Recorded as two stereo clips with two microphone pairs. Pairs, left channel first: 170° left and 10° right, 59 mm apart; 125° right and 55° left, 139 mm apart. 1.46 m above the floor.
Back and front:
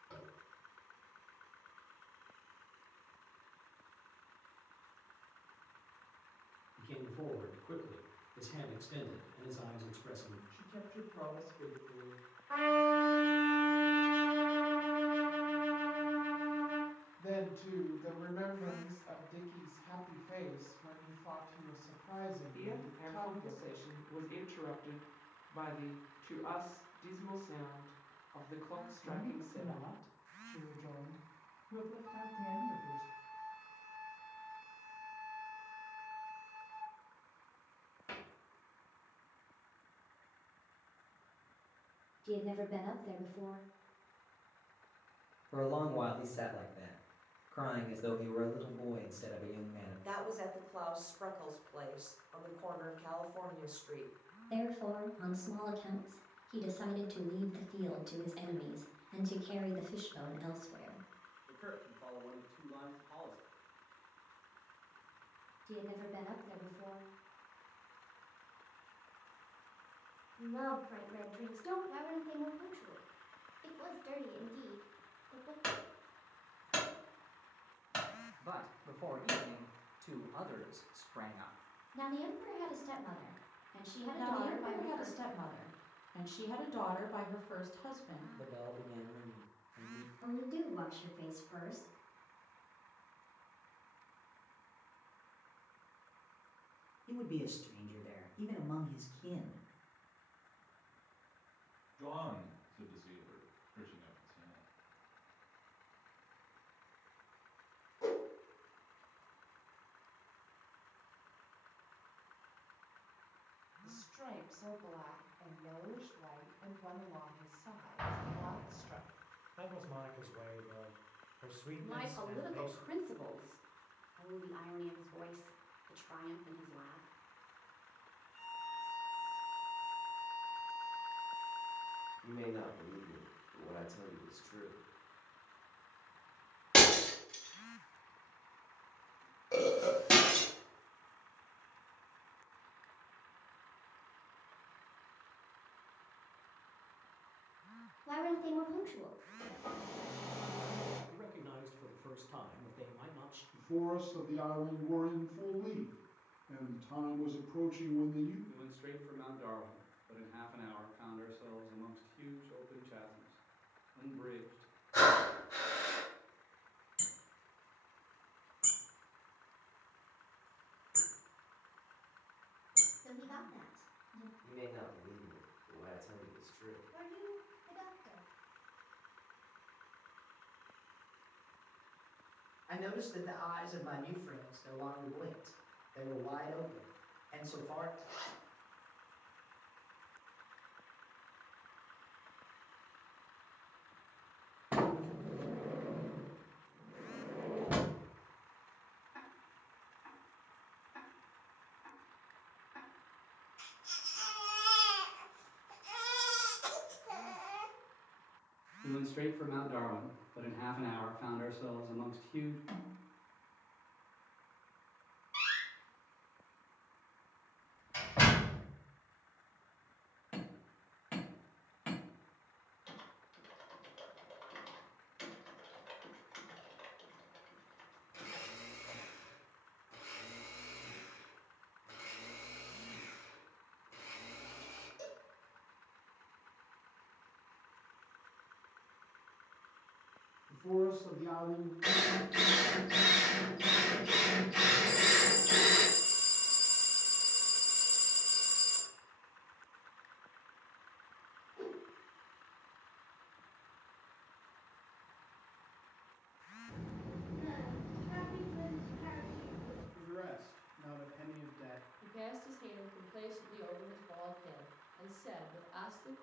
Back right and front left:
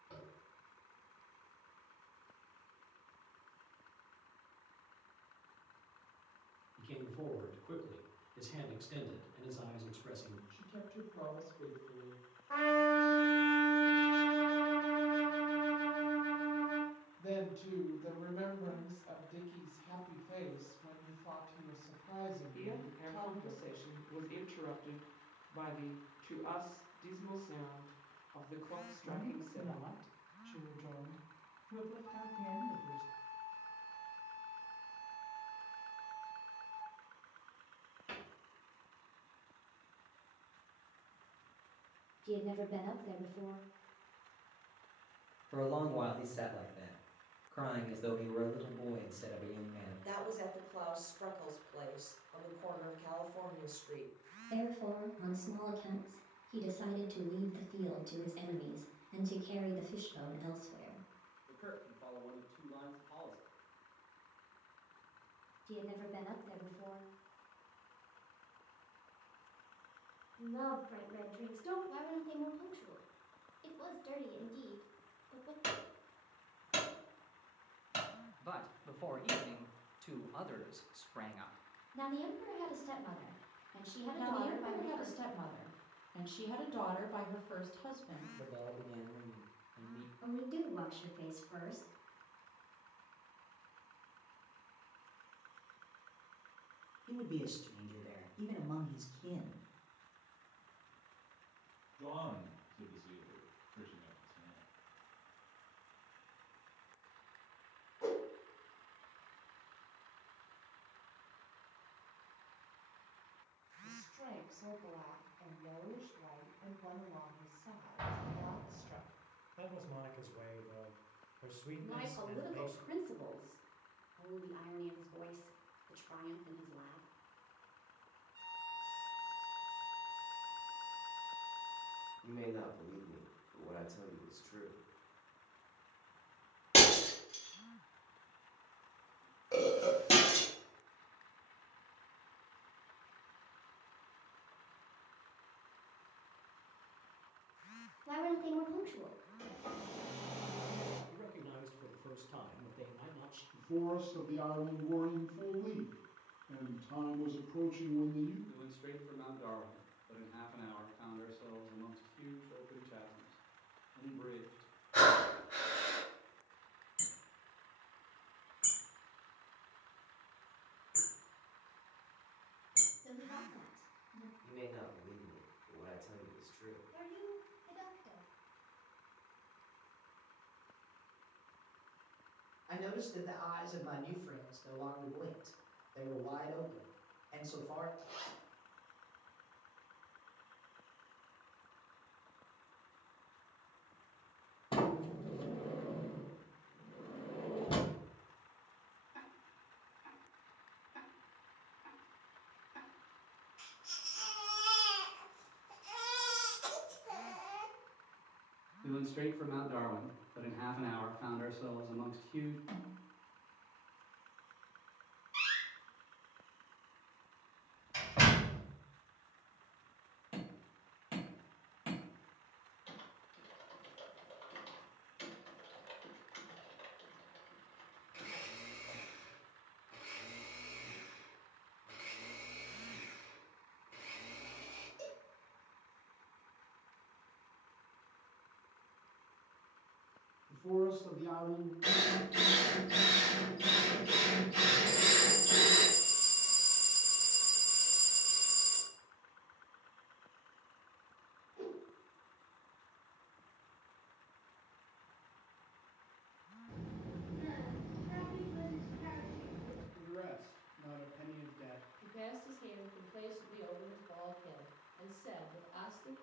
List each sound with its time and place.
0.1 s tapping: 120° right, 1.6 m
6.8 s a man speaking: 145° left, 1.8 m
10.5 s a woman speaking: 160° right, 1.3 m
12.5 s a trumpet: 65° right, 0.7 m
17.2 s a woman speaking: 150° right, 0.8 m
22.5 s a woman speaking: 140° right, 0.8 m
29.0 s a woman speaking: 140° left, 0.9 m
32.0 s a flute: 90° right, 0.8 m
38.1 s a cupboard door: 150° right, 0.9 m
42.2 s a woman speaking: 85° left, 0.7 m
45.5 s a man speaking: 145° left, 0.6 m
50.0 s a woman speaking: 60° left, 0.7 m
54.5 s a woman speaking: 75° left, 1.1 m
61.5 s a man speaking: 90° right, 0.9 m
65.7 s a woman speaking: 50° right, 0.7 m
70.4 s a woman speaking: 115° right, 1.1 m
71.9 s a woman speaking: 65° right, 0.6 m
75.6 s a clunk: 120° right, 1.3 m
78.4 s a man speaking: 35° right, 0.5 m
81.9 s a woman speaking: 165° left, 1.2 m
84.2 s a woman speaking: straight behind, 0.8 m
88.4 s a man speaking: 20° left, 0.6 m
90.2 s a woman speaking: 140° left, 1.4 m
97.1 s a man speaking: 115° left, 0.9 m
102.0 s a man speaking: 90° left, 1.7 m
108.0 s a whoosh: 165° left, 0.5 m
113.8 s a woman speaking: 65° left, 0.9 m
118.0 s an explosion: 95° left, 1.2 m
119.6 s a man speaking: 55° left, 0.6 m
121.8 s a woman speaking: 60° left, 0.7 m
128.3 s a violin: 115° left, 1.8 m
132.2 s a man speaking: 170° left, 0.7 m
136.7 s breaking glass: 120° right, 0.8 m
139.5 s a bird: 170° left, 0.6 m
148.1 s a woman speaking: 130° left, 1.0 m
149.4 s a hair dryer: 160° right, 0.9 m
151.1 s a man speaking: 45° left, 0.7 m
153.5 s a man speaking: 65° left, 1.1 m
158.5 s a man speaking: 65° right, 0.6 m
164.9 s breathing: 155° left, 1.7 m
167.0 s hammering: 110° right, 1.0 m
173.0 s a woman speaking: 125° right, 0.9 m
174.4 s a man speaking: 135° left, 2.0 m
176.9 s a woman speaking: 30° left, 0.6 m
182.7 s a man speaking: 110° left, 1.7 m
188.0 s a zipper: 165° right, 0.6 m
194.7 s a sliding door: 70° right, 0.5 m
199.1 s ticking: 135° right, 0.8 m
203.6 s a baby crying: 135° left, 1.2 m
208.8 s a man speaking: 125° left, 1.4 m
212.7 s a snare drum: 105° right, 1.3 m
215.3 s a door slam: 120° left, 1.9 m
220.3 s hammering: 100° left, 1.2 m
222.9 s typing on a keyboard: 90° right, 1.0 m
228.1 s a blender: 160° left, 0.7 m
235.0 s a cowbell: 165° left, 0.8 m
240.5 s a man speaking: 140° left, 1.0 m
241.8 s a drill: 70° left, 1.3 m
244.9 s a bell: 130° right, 1.0 m
251.6 s a whoosh: 85° left, 0.9 m
256.7 s a child speaking: 120° left, 1.7 m
259.9 s a man speaking: 115° right, 0.8 m
262.0 s a woman speaking: 100° right, 0.8 m